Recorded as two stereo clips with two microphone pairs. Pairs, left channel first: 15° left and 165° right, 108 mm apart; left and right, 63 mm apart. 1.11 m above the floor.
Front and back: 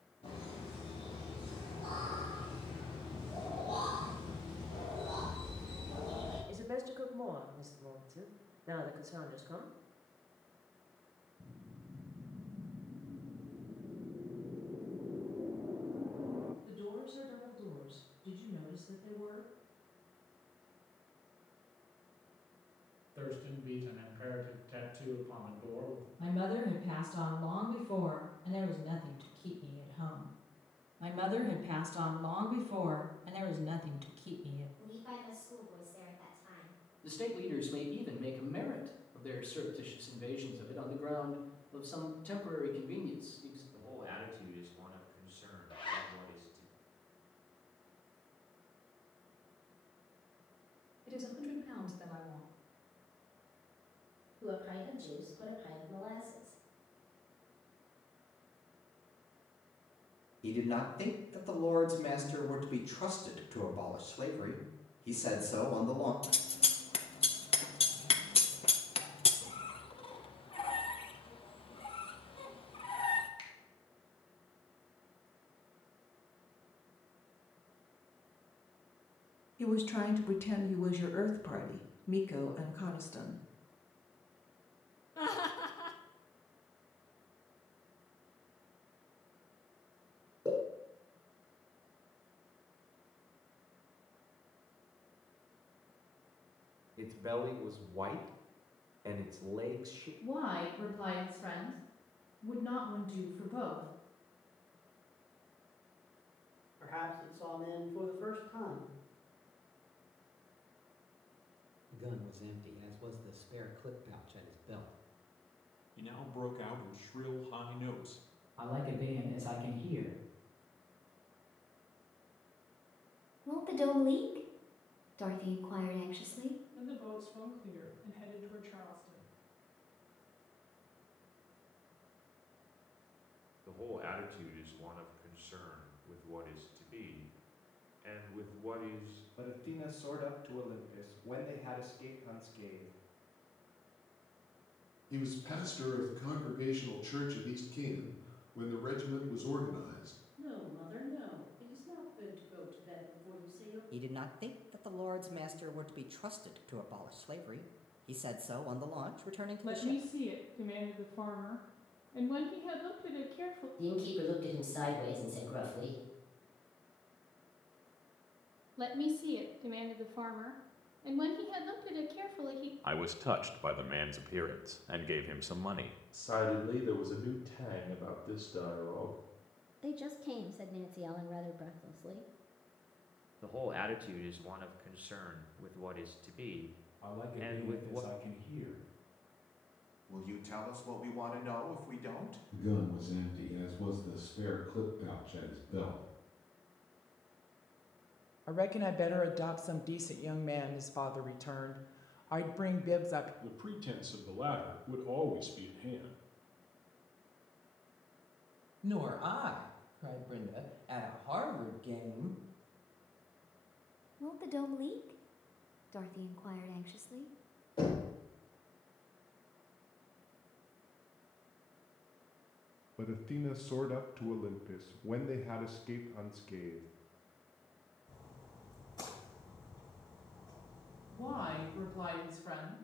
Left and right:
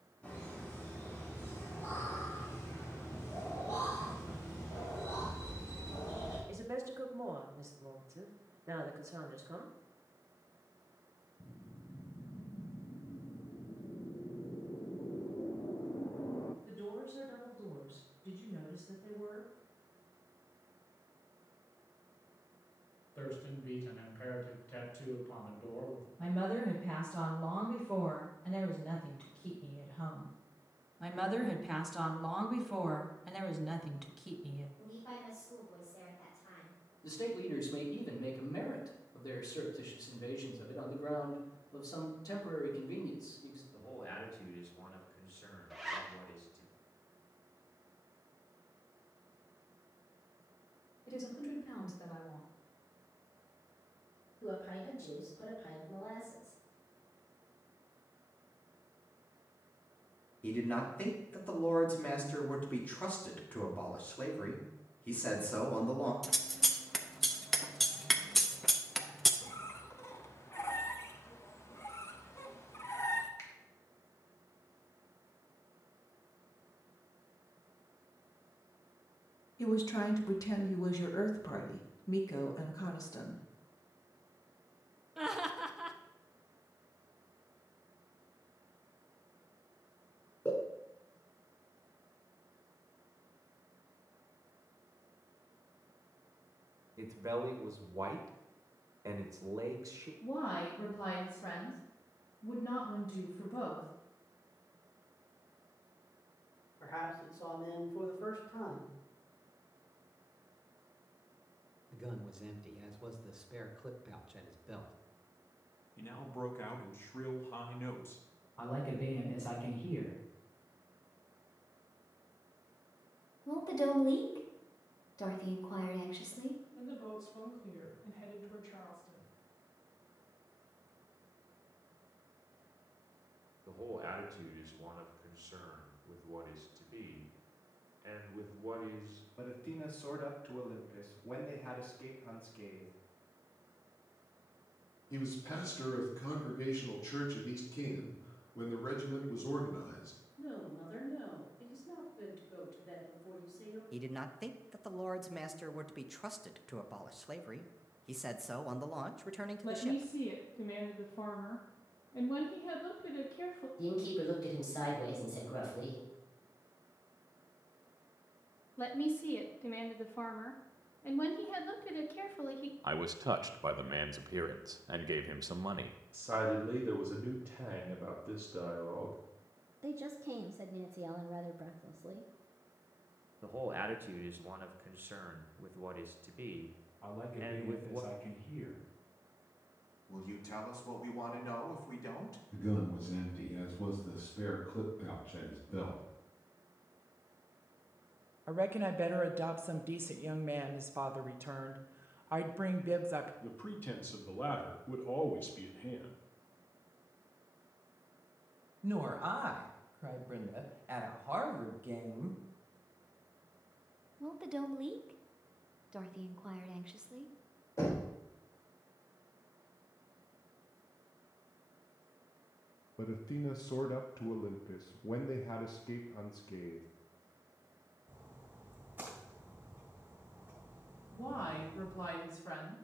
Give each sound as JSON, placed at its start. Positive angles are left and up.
{"t": 0.2, "sound": "laughter", "azimuth_deg": 20, "distance_m": 3.5}
{"t": 6.5, "sound": "a woman speaking", "azimuth_deg": -110, "distance_m": 1.1}
{"t": 11.4, "sound": "a whoosh", "azimuth_deg": 130, "distance_m": 0.5}
{"t": 16.6, "sound": "a woman speaking", "azimuth_deg": 50, "distance_m": 3.5}
{"t": 23.1, "sound": "a man speaking", "azimuth_deg": 135, "distance_m": 4.0}
{"t": 26.2, "sound": "a woman speaking", "azimuth_deg": 15, "distance_m": 4.0}
{"t": 31.0, "sound": "a woman speaking", "azimuth_deg": -175, "distance_m": 1.5}
{"t": 34.8, "sound": "a woman speaking", "azimuth_deg": 110, "distance_m": 4.0}
{"t": 37.0, "sound": "a man speaking", "azimuth_deg": 90, "distance_m": 2.5}
{"t": 43.7, "sound": "a man speaking", "azimuth_deg": 135, "distance_m": 3.0}
{"t": 45.7, "sound": "a zipper", "azimuth_deg": -5, "distance_m": 1.1}
{"t": 51.1, "sound": "a woman speaking", "azimuth_deg": 115, "distance_m": 3.0}
{"t": 54.4, "sound": "a woman speaking", "azimuth_deg": 130, "distance_m": 2.5}
{"t": 60.4, "sound": "a man speaking", "azimuth_deg": 25, "distance_m": 1.8}
{"t": 66.2, "sound": "scissors", "azimuth_deg": 0, "distance_m": 0.6}
{"t": 69.4, "sound": "a squeak", "azimuth_deg": 45, "distance_m": 0.6}
{"t": 73.4, "sound": "a finger snap", "azimuth_deg": 55, "distance_m": 1.4}
{"t": 79.6, "sound": "a woman speaking", "azimuth_deg": 80, "distance_m": 1.2}
{"t": 85.2, "sound": "laughter", "azimuth_deg": -15, "distance_m": 0.8}
{"t": 90.5, "sound": "a pop", "azimuth_deg": 145, "distance_m": 4.5}
{"t": 97.0, "sound": "a man speaking", "azimuth_deg": -110, "distance_m": 1.3}
{"t": 100.2, "sound": "a woman speaking", "azimuth_deg": 85, "distance_m": 1.7}
{"t": 106.8, "sound": "a man speaking", "azimuth_deg": 85, "distance_m": 3.0}
{"t": 111.9, "sound": "a man speaking", "azimuth_deg": -165, "distance_m": 1.2}
{"t": 116.0, "sound": "a man speaking", "azimuth_deg": 40, "distance_m": 1.2}
{"t": 118.6, "sound": "a man speaking", "azimuth_deg": 135, "distance_m": 4.0}
{"t": 123.5, "sound": "a woman speaking", "azimuth_deg": 85, "distance_m": 1.8}
{"t": 126.8, "sound": "a woman speaking", "azimuth_deg": 100, "distance_m": 5.0}
{"t": 133.7, "sound": "a man speaking", "azimuth_deg": -95, "distance_m": 1.4}
{"t": 139.4, "sound": "a man speaking", "azimuth_deg": 25, "distance_m": 2.5}
{"t": 145.1, "sound": "a man speaking", "azimuth_deg": 70, "distance_m": 2.5}
{"t": 150.4, "sound": "a woman speaking", "azimuth_deg": 125, "distance_m": 3.0}
{"t": 153.9, "sound": "a man speaking", "azimuth_deg": -175, "distance_m": 0.7}
{"t": 159.6, "sound": "a woman speaking", "azimuth_deg": 70, "distance_m": 0.9}
{"t": 163.8, "sound": "a woman speaking", "azimuth_deg": 90, "distance_m": 3.5}
{"t": 168.8, "sound": "a woman speaking", "azimuth_deg": 145, "distance_m": 1.3}
{"t": 172.8, "sound": "a man speaking", "azimuth_deg": -100, "distance_m": 0.5}
{"t": 176.1, "sound": "a man speaking", "azimuth_deg": -35, "distance_m": 1.2}
{"t": 179.8, "sound": "a woman speaking", "azimuth_deg": -85, "distance_m": 0.6}
{"t": 183.4, "sound": "a man speaking", "azimuth_deg": -95, "distance_m": 0.7}
{"t": 187.0, "sound": "a man speaking", "azimuth_deg": 25, "distance_m": 2.5}
{"t": 190.1, "sound": "a man speaking", "azimuth_deg": 85, "distance_m": 2.0}
{"t": 192.5, "sound": "a man speaking", "azimuth_deg": 40, "distance_m": 2.0}
{"t": 198.5, "sound": "a woman speaking", "azimuth_deg": -40, "distance_m": 0.8}
{"t": 203.4, "sound": "a man speaking", "azimuth_deg": 150, "distance_m": 1.4}
{"t": 208.8, "sound": "a woman speaking", "azimuth_deg": -140, "distance_m": 1.2}
{"t": 214.2, "sound": "a woman speaking", "azimuth_deg": -30, "distance_m": 0.6}
{"t": 217.8, "sound": "knocking", "azimuth_deg": 55, "distance_m": 3.5}
{"t": 223.0, "sound": "a man speaking", "azimuth_deg": 100, "distance_m": 0.5}
{"t": 228.1, "sound": "a splash", "azimuth_deg": -30, "distance_m": 2.5}
{"t": 231.1, "sound": "a woman speaking", "azimuth_deg": 70, "distance_m": 3.0}